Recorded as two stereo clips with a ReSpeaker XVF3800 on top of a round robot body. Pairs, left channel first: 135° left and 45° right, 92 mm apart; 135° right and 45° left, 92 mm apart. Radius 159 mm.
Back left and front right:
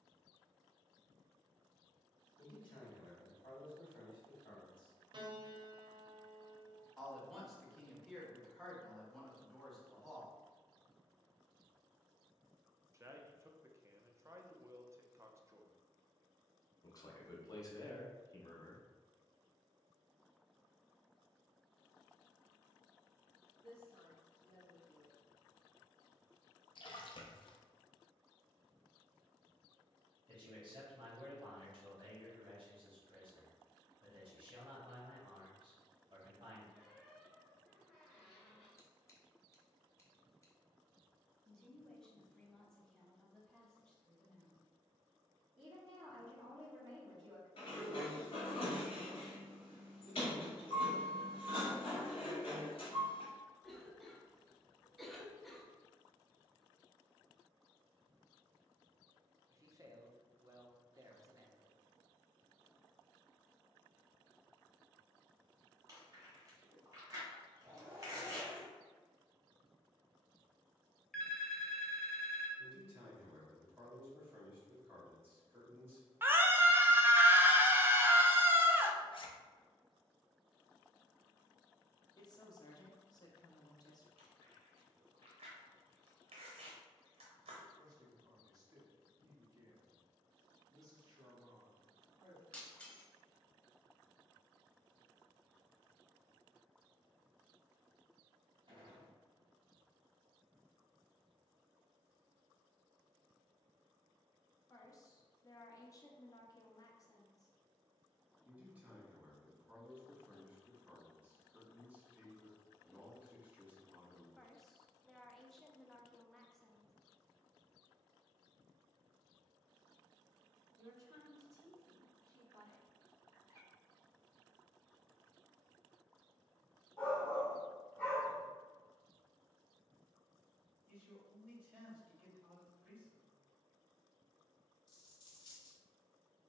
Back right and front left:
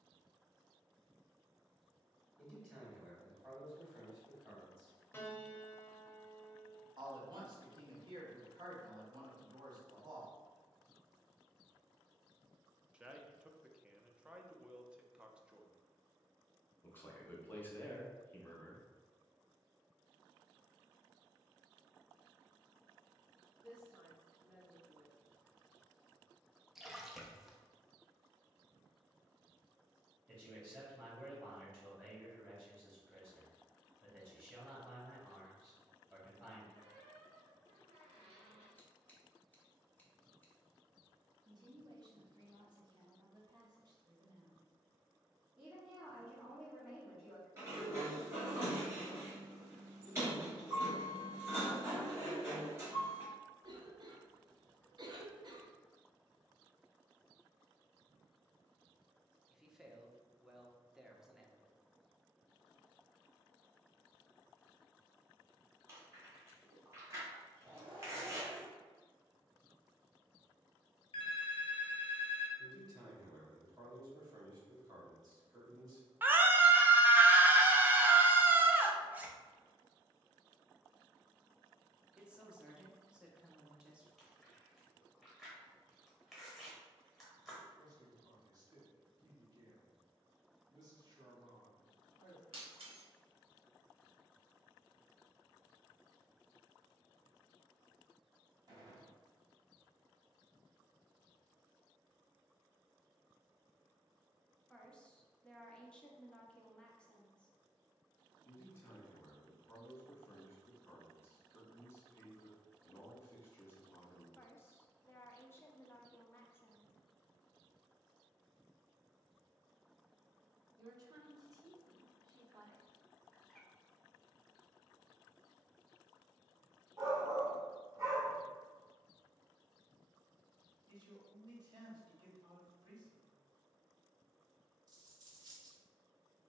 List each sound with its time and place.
2.4 s a man speaking: 130° left, 1.6 m
5.1 s a piano: 70° right, 0.7 m
7.0 s a man speaking: 45° left, 1.6 m
12.9 s a man speaking: 25° right, 0.7 m
16.8 s a man speaking: 165° left, 1.1 m
23.6 s a woman speaking: 30° right, 1.7 m
26.8 s a splash: 130° left, 0.7 m
30.3 s a man speaking: 25° right, 1.6 m
36.7 s a squeak: 45° left, 0.8 m
38.8 s scissors: 165° left, 1.2 m
41.5 s a woman speaking: 55° left, 1.4 m
45.6 s a woman speaking: 30° right, 1.8 m
47.6 s a sliding door: 110° left, 1.1 m
53.6 s a cough: 45° left, 1.0 m
59.5 s a man speaking: 35° right, 0.8 m
65.9 s chewing: straight ahead, 1.7 m
67.6 s a zipper: 20° left, 1.6 m
71.1 s a phone ringing: 140° right, 0.7 m
72.6 s a man speaking: 15° left, 2.0 m
76.2 s a scream: straight ahead, 0.7 m
79.1 s a zipper: 115° left, 0.6 m
82.2 s a woman speaking: 120° left, 1.0 m
84.2 s chewing: 45° right, 0.8 m
87.8 s a man speaking: 5° left, 1.3 m
92.5 s breaking glass: 55° left, 1.0 m
98.7 s a gunshot: 5° right, 1.1 m
104.7 s a woman speaking: 150° left, 1.0 m
108.5 s a man speaking: 100° right, 1.3 m
114.4 s a woman speaking: 140° right, 0.6 m
120.8 s a woman speaking: 5° left, 1.5 m
123.3 s a bird: 55° right, 1.0 m
127.0 s a shout: 70° left, 1.3 m
130.9 s a man speaking: 20° left, 1.8 m
134.9 s a dropped coin: 95° left, 0.9 m